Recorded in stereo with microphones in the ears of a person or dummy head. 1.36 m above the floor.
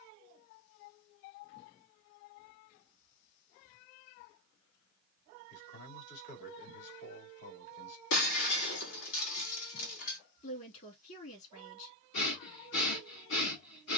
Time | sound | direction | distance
5.5 | a man speaking | 70° left (ahead or behind) | 3.5 m
8.1 | breaking glass | 65° left (ahead or behind) | 1.7 m
10.4 | a woman speaking | 50° left (ahead or behind) | 2.5 m
12.1 | breathing | 65° left (ahead or behind) | 1.8 m